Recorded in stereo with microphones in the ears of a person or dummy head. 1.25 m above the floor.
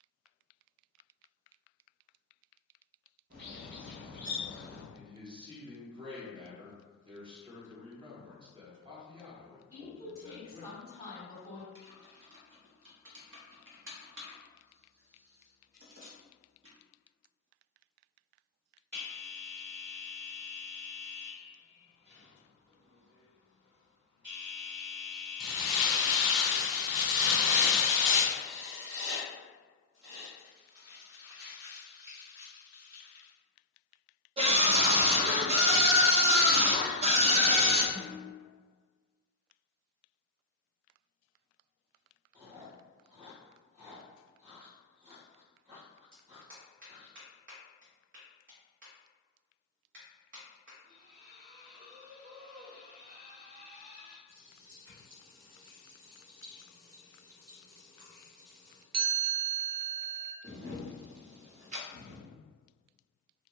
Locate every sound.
3.3 s a bird: 40° right (ahead or behind), 1.1 m
4.9 s a man speaking: 30° right (ahead or behind), 0.8 m
9.7 s a woman speaking: 85° right, 1.6 m
11.8 s typing on a keyboard: 60° right (ahead or behind), 0.7 m
15.7 s cutlery clinking: 55° right (ahead or behind), 1.1 m
18.9 s a bell: 55° right (ahead or behind), 1.3 m
25.4 s crumpling: 85° left, 0.8 m
28.3 s writing: 65° right (ahead or behind), 1.3 m
30.4 s crumpling: 10° right (ahead or behind), 0.7 m
34.4 s a scream: 30° right (ahead or behind), 0.5 m
37.9 s a snare drum: 50° right (ahead or behind), 1.5 m
42.3 s chewing: 30° right (ahead or behind), 1.1 m
46.1 s a clap: 55° right (ahead or behind), 0.8 m
50.8 s a splash: 35° right (ahead or behind), 0.5 m
54.3 s a running tap: 75° right (ahead or behind), 1.7 m
58.9 s a chime: 85° right, 0.6 m
60.4 s a camera shutter: 45° right (ahead or behind), 0.9 m
61.9 s a thud: 60° right (ahead or behind), 1.2 m